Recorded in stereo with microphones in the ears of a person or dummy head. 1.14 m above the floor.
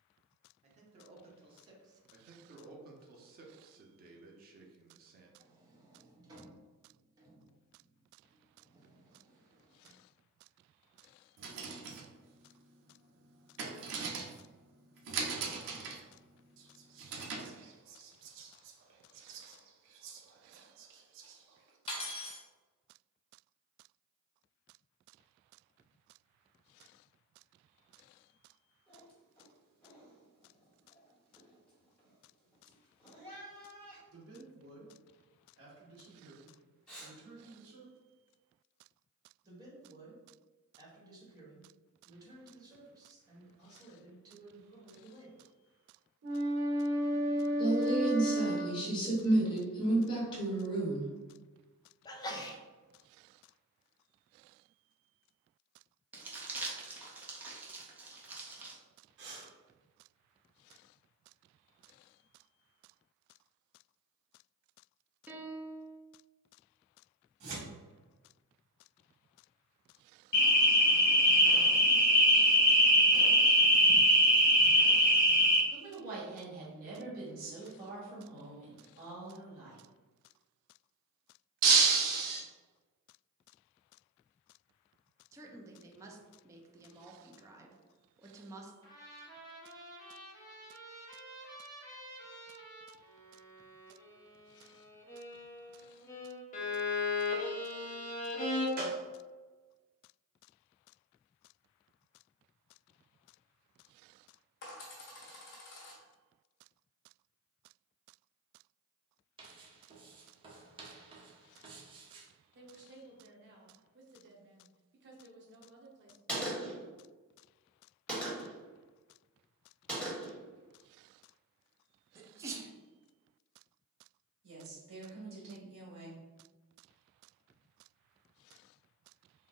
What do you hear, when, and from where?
0.6 s a man speaking: 35° right (ahead or behind), 0.8 m; by 2.0 s 20° right (ahead or behind), 0.9 m
2.1 s a man speaking: 50° right (ahead or behind), 0.8 m
5.4 s a sliding door: 20° right (ahead or behind), 1.1 m
11.4 s a rattle: 65° right (ahead or behind), 0.7 m
16.6 s whispering: 75° right (ahead or behind), 0.8 m
21.9 s cutlery clinking: 30° left (ahead or behind), 0.9 m
28.9 s a cat meowing: 10° left (ahead or behind), 1.6 m
34.1 s a man speaking: 80° right, 1.9 m
36.9 s breathing: 5° left (ahead or behind), 1.8 m
39.4 s a man speaking: 20° right (ahead or behind), 1.5 m
46.2 s a flute: 80° right, 1.9 m
47.6 s a woman speaking: 25° left (ahead or behind), 1.9 m
52.0 s a sneeze: 25° left (ahead or behind), 0.9 m
56.1 s crumpling: 10° right (ahead or behind), 1.1 m
59.2 s breathing: 55° right (ahead or behind), 1.0 m
65.3 s a piano: 5° right (ahead or behind), 0.6 m
67.4 s tearing paper: 65° right (ahead or behind), 1.8 m
70.3 s an alarm: 45° left (ahead or behind), 1.0 m
75.7 s a woman speaking: 50° right (ahead or behind), 1.8 m
81.6 s breaking glass: 50° right (ahead or behind), 1.0 m
85.3 s a woman speaking: 15° right (ahead or behind), 0.7 m
88.8 s a trumpet: 20° left (ahead or behind), 1.6 m
93.0 s a violin: 15° left (ahead or behind), 0.7 m
96.5 s a violin: 40° left (ahead or behind), 0.9 m
98.8 s a gunshot: 45° right (ahead or behind), 0.8 m
104.6 s a dropped coin: 60° left (ahead or behind), 1.3 m
109.4 s writing: 25° right (ahead or behind), 0.7 m
112.5 s a woman speaking: 55° right (ahead or behind), 1.0 m
116.3 s a gunshot: 5° left (ahead or behind), 1.6 m
122.2 s a sneeze: 15° right (ahead or behind), 0.7 m
124.4 s a woman speaking: 65° right (ahead or behind), 1.9 m